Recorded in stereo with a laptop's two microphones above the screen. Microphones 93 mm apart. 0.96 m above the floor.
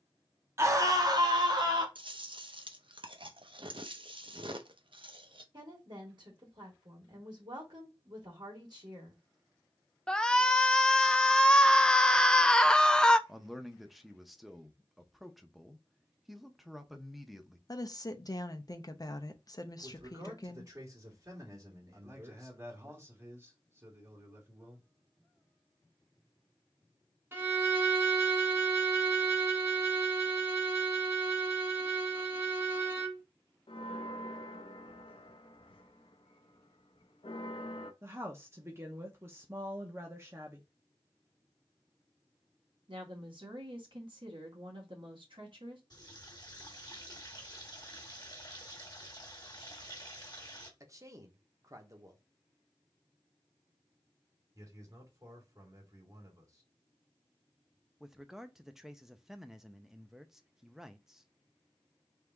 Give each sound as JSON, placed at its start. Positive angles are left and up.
{"t": 0.6, "sound": "a scream", "side_deg": -30, "distance_m": 0.9}
{"t": 1.9, "sound": "chewing", "side_deg": -65, "distance_m": 0.6}
{"t": 5.5, "sound": "a woman speaking", "side_deg": -55, "distance_m": 2.0}
{"t": 10.1, "sound": "a shout", "side_deg": 10, "distance_m": 0.5}
{"t": 13.3, "sound": "a man speaking", "side_deg": 0, "distance_m": 0.5}
{"t": 17.7, "sound": "a woman speaking", "side_deg": 45, "distance_m": 0.8}
{"t": 19.8, "sound": "a man speaking", "side_deg": -35, "distance_m": 2.5}
{"t": 21.9, "sound": "a man speaking", "side_deg": -30, "distance_m": 2.5}
{"t": 27.3, "sound": "a violin", "side_deg": -25, "distance_m": 0.9}
{"t": 33.7, "sound": "a bell", "side_deg": 80, "distance_m": 0.6}
{"t": 38.0, "sound": "a woman speaking", "side_deg": -30, "distance_m": 0.6}
{"t": 42.9, "sound": "a woman speaking", "side_deg": -65, "distance_m": 1.7}
{"t": 45.9, "sound": "a running tap", "side_deg": 45, "distance_m": 1.1}
{"t": 50.8, "sound": "a man speaking", "side_deg": -35, "distance_m": 0.8}
{"t": 54.5, "sound": "a man speaking", "side_deg": -40, "distance_m": 2.5}
{"t": 58.0, "sound": "a man speaking", "side_deg": -5, "distance_m": 0.7}